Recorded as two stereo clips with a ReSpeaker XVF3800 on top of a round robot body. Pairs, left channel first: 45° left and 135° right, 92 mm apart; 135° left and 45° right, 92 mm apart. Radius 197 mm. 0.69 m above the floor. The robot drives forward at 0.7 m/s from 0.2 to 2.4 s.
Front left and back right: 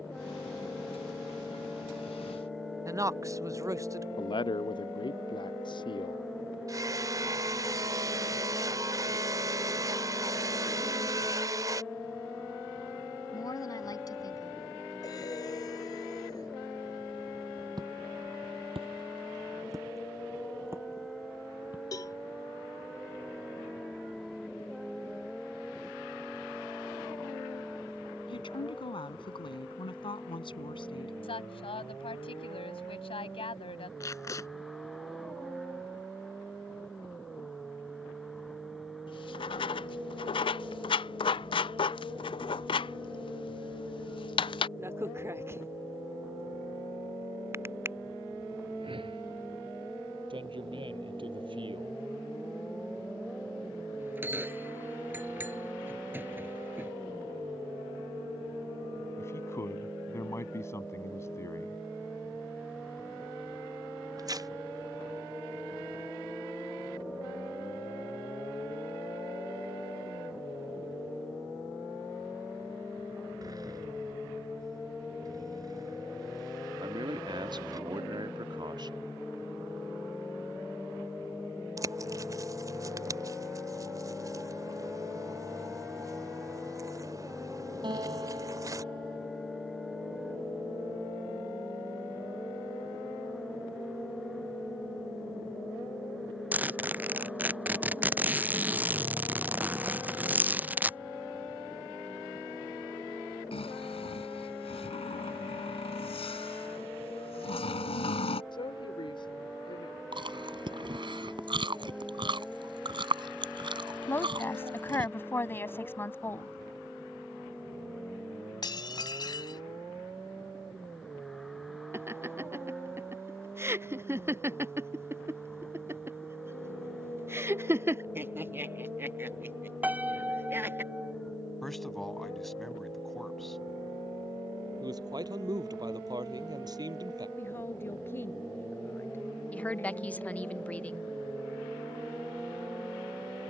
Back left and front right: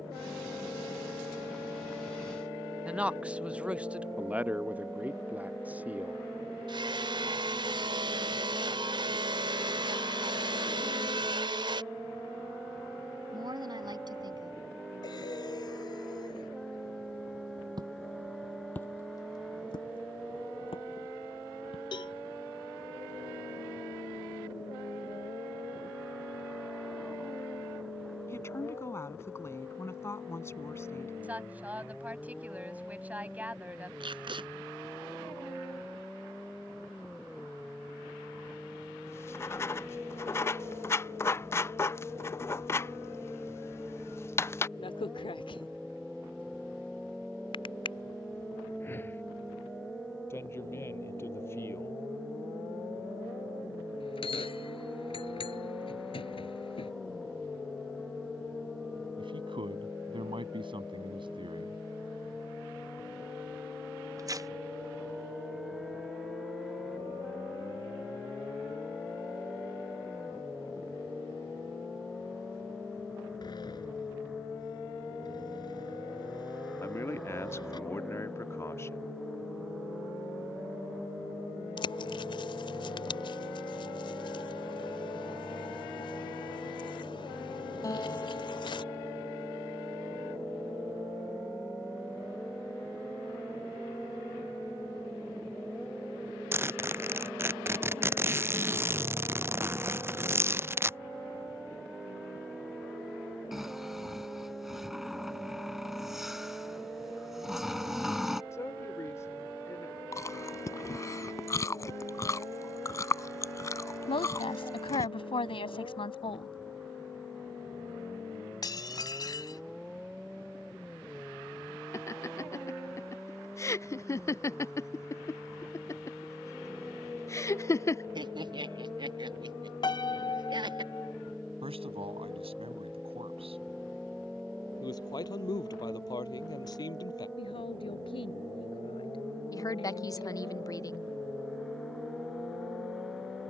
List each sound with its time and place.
2.9 s a man speaking: 115° right
4.2 s a man speaking: 25° left
6.7 s hammering: 80° right
13.3 s a woman speaking: 5° right
15.0 s breathing: 95° left
17.8 s footsteps: 90° right; by 21.8 s 155° left
21.9 s a cowbell: 100° left
28.3 s a woman speaking: 75° left
31.2 s a woman speaking: 30° left
34.0 s tape being pulled: 10° right
39.1 s writing: 75° left
44.8 s a crack: 165° left
48.8 s a whoosh: 160° right
50.3 s a man speaking: 160° right
54.0 s a bell: 155° left
59.2 s a man speaking: 15° right
64.2 s tearing paper: 90° right
73.4 s a sliding door: 175° left
76.8 s a man speaking: 165° right
81.8 s a bird: 170° left
87.8 s a guitar: 170° right
96.5 s a zipper: 80° right
103.5 s snoring: 40° left
108.5 s a woman speaking: 75° left
110.1 s chewing: 165° right
114.1 s a woman speaking: 110° left
118.6 s dishes clattering: 90° left
121.9 s laughter: 175° left
128.2 s laughter: 70° right
129.8 s a piano: 155° left
131.6 s a man speaking: 40° right
134.8 s a man speaking: straight behind
137.4 s a woman speaking: 110° left
139.5 s a woman speaking: 110° left